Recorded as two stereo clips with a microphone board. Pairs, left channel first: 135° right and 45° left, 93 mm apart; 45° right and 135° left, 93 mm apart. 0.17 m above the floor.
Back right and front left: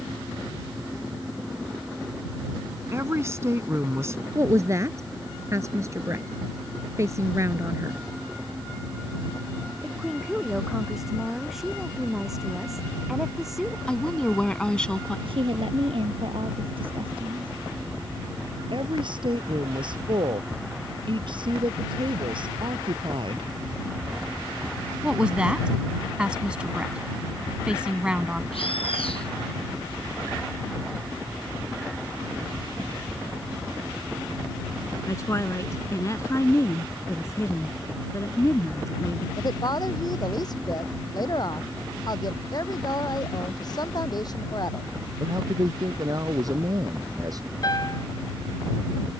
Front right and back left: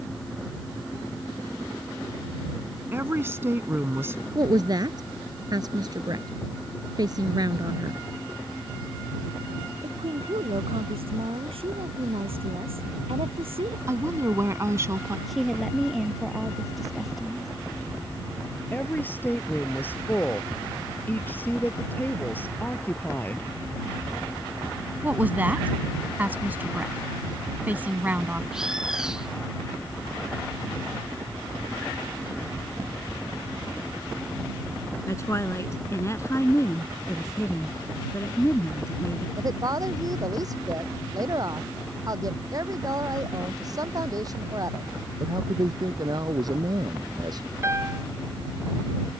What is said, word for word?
Every stateroom was... What was that? Asked Mister Brett, facing round on her. If Queen Coolio conquers tomorrow, she won't be nice to us. And if the suit... I wonder where I shall find... She had let me in for all this disgusting. Every stateroom was full. Each seat at the tables occupied. What was that? Asked Mister Brett, facing round on us. By twilight and at high noon, it was hidden, but at midnight it may be... If it bothers you the least bit, later on, I'll give every dollar I own to some foundation forever. But how could they think an owl was a man? Asked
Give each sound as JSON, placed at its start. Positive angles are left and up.
{"t": 2.9, "sound": "a woman speaking", "azimuth_deg": 85}
{"t": 4.3, "sound": "a woman speaking", "azimuth_deg": 100}
{"t": 9.8, "sound": "a woman speaking", "azimuth_deg": 130}
{"t": 13.9, "sound": "a woman speaking", "azimuth_deg": 155}
{"t": 15.3, "sound": "a woman speaking", "azimuth_deg": 45}
{"t": 18.7, "sound": "a woman speaking", "azimuth_deg": 25}
{"t": 25.0, "sound": "a woman speaking", "azimuth_deg": 105}
{"t": 28.5, "sound": "a bird", "azimuth_deg": -140}
{"t": 35.1, "sound": "a woman speaking", "azimuth_deg": -90}
{"t": 39.4, "sound": "a woman speaking", "azimuth_deg": -175}
{"t": 45.2, "sound": "a man speaking", "azimuth_deg": 90}
{"t": 47.6, "sound": "a piano", "azimuth_deg": -170}